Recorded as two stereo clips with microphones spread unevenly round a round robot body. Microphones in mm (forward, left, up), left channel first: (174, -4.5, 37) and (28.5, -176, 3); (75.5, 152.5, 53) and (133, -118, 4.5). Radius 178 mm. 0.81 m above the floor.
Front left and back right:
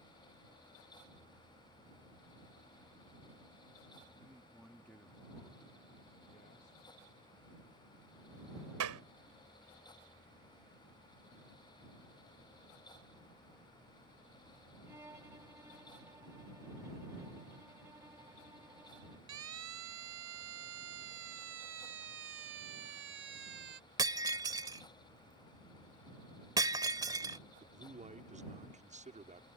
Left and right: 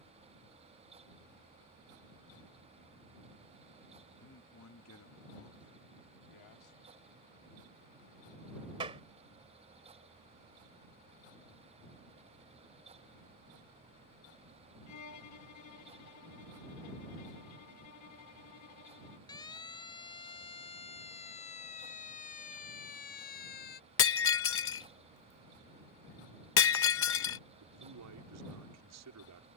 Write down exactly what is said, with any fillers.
One gallon. Blue light does not consider that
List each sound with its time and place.
4.2 s a man speaking: 155° left; by 6.8 s 120° left
8.8 s a clap: 155° right
14.9 s a violin: 145° left
19.3 s a siren: straight behind; by 23.8 s 165° left
24.0 s breaking glass: 145° left
27.6 s a man speaking: 75° right